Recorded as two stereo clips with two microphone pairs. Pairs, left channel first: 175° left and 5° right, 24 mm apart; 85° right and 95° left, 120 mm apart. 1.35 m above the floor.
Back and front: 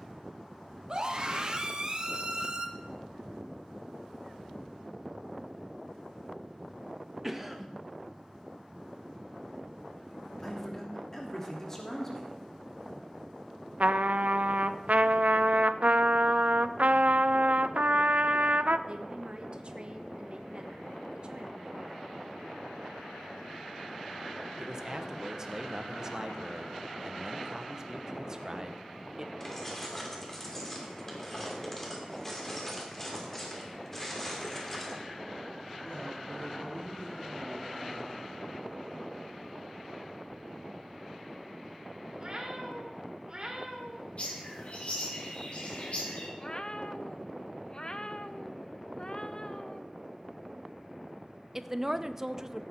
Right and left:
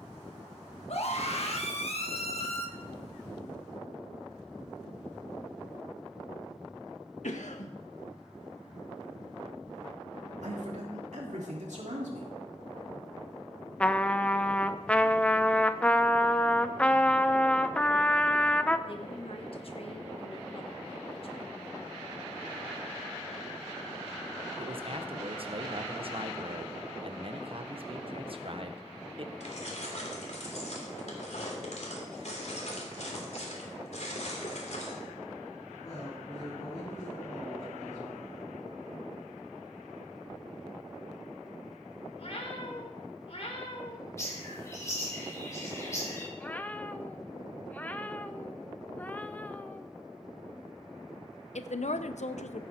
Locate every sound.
0.9 s a scream: 50° right, 1.3 m
7.2 s a cough: 80° right, 1.7 m
10.4 s a man speaking: 110° left, 3 m
13.8 s a trumpet: straight ahead, 0.5 m
18.9 s a woman speaking: 45° right, 1.4 m
24.6 s a man speaking: 60° left, 1.1 m
29.4 s keys jangling: 105° right, 3 m
35.8 s a woman speaking: 145° right, 6.5 m
42.2 s a cat meowing: 55° right, 2.5 m
44.2 s a bird: 150° right, 5.5 m
46.4 s a cat meowing: 160° right, 0.6 m
51.5 s a woman speaking: 65° right, 0.7 m